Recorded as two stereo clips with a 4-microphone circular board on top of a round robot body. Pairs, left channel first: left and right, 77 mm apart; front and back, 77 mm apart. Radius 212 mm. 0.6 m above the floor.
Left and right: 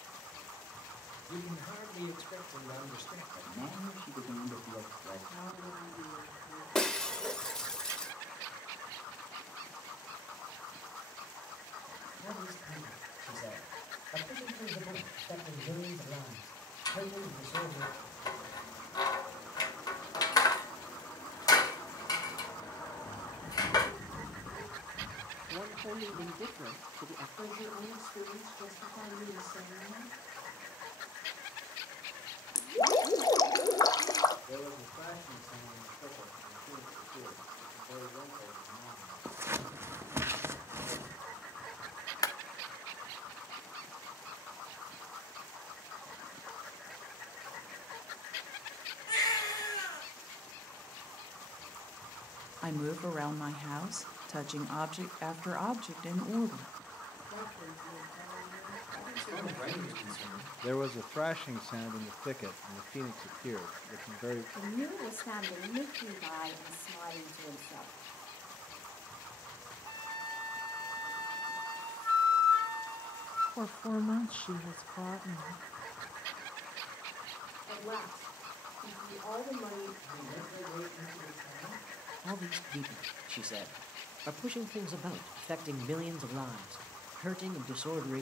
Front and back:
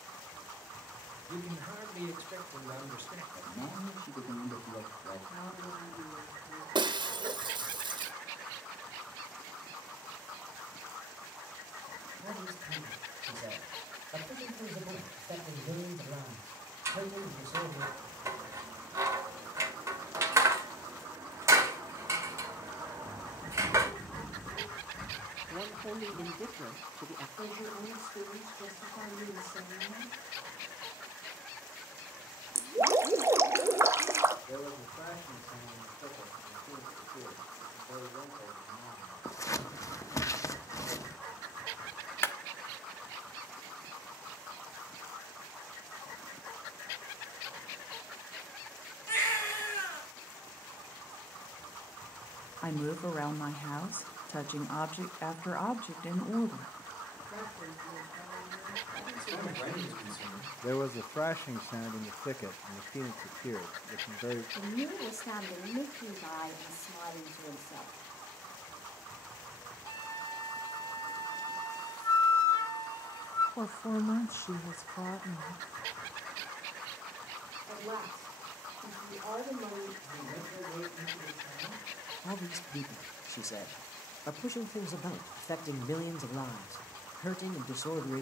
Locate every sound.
1.3 s a man speaking: 115° left, 2.5 m
3.3 s a man speaking: 25° left, 2 m
5.3 s a woman speaking: 35° left, 6 m
6.8 s breaking glass: 170° left, 1.0 m
12.2 s a man speaking: 135° left, 3.5 m
16.9 s scissors: 125° left, 1.7 m
23.0 s a bird: 65° left, 1.5 m
25.5 s a man speaking: 115° right, 0.8 m
27.4 s a woman speaking: 45° left, 4 m
32.5 s dripping: 125° left, 0.7 m
34.5 s a man speaking: 50° left, 3 m
39.2 s scissors: 40° right, 1.1 m
42.2 s a clap: 55° left, 1.3 m
49.1 s a baby crying: 60° left, 4.5 m
52.6 s a woman speaking: 5° right, 1.0 m
57.3 s a woman speaking: 90° left, 4.5 m
59.1 s a man speaking: 5° left, 3.5 m
60.6 s a man speaking: 15° left, 0.6 m
64.5 s a woman speaking: 35° left, 1.8 m
69.9 s a flute: 40° left, 4 m
73.6 s a woman speaking: 25° left, 0.6 m
77.7 s a woman speaking: 140° left, 3 m
80.0 s a man speaking: 85° left, 5.5 m
82.2 s a man speaking: 20° right, 1.0 m